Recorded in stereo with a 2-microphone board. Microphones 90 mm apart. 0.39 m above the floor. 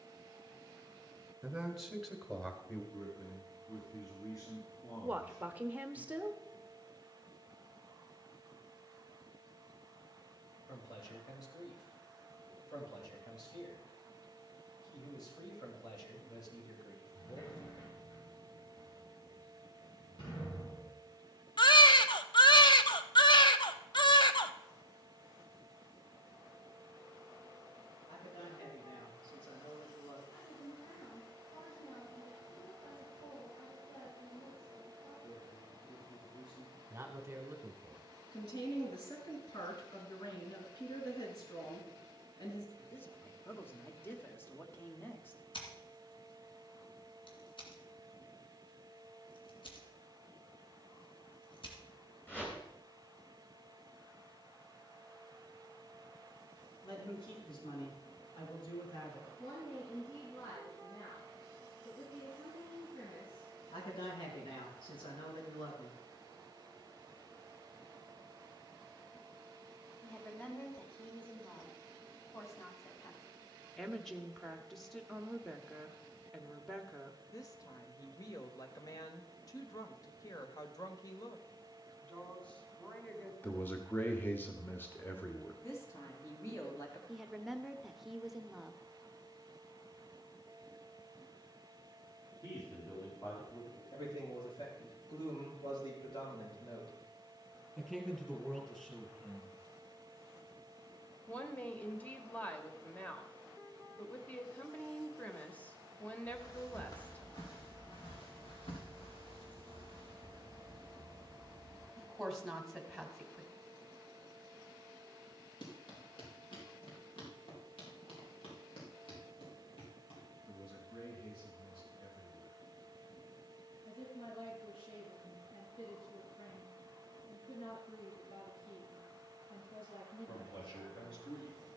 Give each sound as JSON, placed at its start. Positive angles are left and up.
{"t": 1.4, "sound": "a man speaking", "side_deg": -10, "distance_m": 1.7}
{"t": 2.9, "sound": "a man speaking", "side_deg": 40, "distance_m": 3.0}
{"t": 5.0, "sound": "a woman speaking", "side_deg": -15, "distance_m": 0.9}
{"t": 10.7, "sound": "a man speaking", "side_deg": 45, "distance_m": 2.5}
{"t": 17.1, "sound": "a sliding door", "side_deg": 70, "distance_m": 5.5}
{"t": 21.6, "sound": "a baby crying", "side_deg": 60, "distance_m": 0.6}
{"t": 28.1, "sound": "a man speaking", "side_deg": 80, "distance_m": 5.5}
{"t": 30.3, "sound": "a woman speaking", "side_deg": 80, "distance_m": 7.5}
{"t": 35.2, "sound": "a man speaking", "side_deg": 75, "distance_m": 7.5}
{"t": 36.9, "sound": "a man speaking", "side_deg": -30, "distance_m": 1.2}
{"t": 38.3, "sound": "a woman speaking", "side_deg": 50, "distance_m": 5.5}
{"t": 42.8, "sound": "a man speaking", "side_deg": 25, "distance_m": 1.2}
{"t": 45.5, "sound": "scissors", "side_deg": 70, "distance_m": 2.5}
{"t": 52.3, "sound": "a whoosh", "side_deg": 20, "distance_m": 3.5}
{"t": 56.8, "sound": "a man speaking", "side_deg": 60, "distance_m": 4.5}
{"t": 59.4, "sound": "a woman speaking", "side_deg": 55, "distance_m": 3.5}
{"t": 63.7, "sound": "a man speaking", "side_deg": 65, "distance_m": 5.0}
{"t": 70.0, "sound": "a woman speaking", "side_deg": 15, "distance_m": 2.5}
{"t": 72.1, "sound": "a woman speaking", "side_deg": 35, "distance_m": 2.5}
{"t": 73.8, "sound": "a woman speaking", "side_deg": 5, "distance_m": 0.8}
{"t": 77.3, "sound": "a woman speaking", "side_deg": 40, "distance_m": 1.3}
{"t": 82.0, "sound": "a woman speaking", "side_deg": 15, "distance_m": 2.5}
{"t": 83.4, "sound": "a man speaking", "side_deg": 25, "distance_m": 0.9}
{"t": 85.6, "sound": "a woman speaking", "side_deg": 35, "distance_m": 3.0}
{"t": 87.1, "sound": "a woman speaking", "side_deg": 0, "distance_m": 0.8}
{"t": 92.4, "sound": "a man speaking", "side_deg": 45, "distance_m": 3.0}
{"t": 93.9, "sound": "a man speaking", "side_deg": 70, "distance_m": 6.5}
{"t": 97.8, "sound": "a man speaking", "side_deg": 10, "distance_m": 4.0}
{"t": 101.3, "sound": "a woman speaking", "side_deg": 15, "distance_m": 1.3}
{"t": 106.2, "sound": "footsteps", "side_deg": 45, "distance_m": 4.5}
{"t": 112.0, "sound": "a woman speaking", "side_deg": 0, "distance_m": 1.7}
{"t": 115.6, "sound": "running footsteps", "side_deg": 60, "distance_m": 4.0}
{"t": 120.5, "sound": "a man speaking", "side_deg": 55, "distance_m": 4.0}
{"t": 123.8, "sound": "a woman speaking", "side_deg": 80, "distance_m": 5.5}
{"t": 130.3, "sound": "a man speaking", "side_deg": 65, "distance_m": 7.5}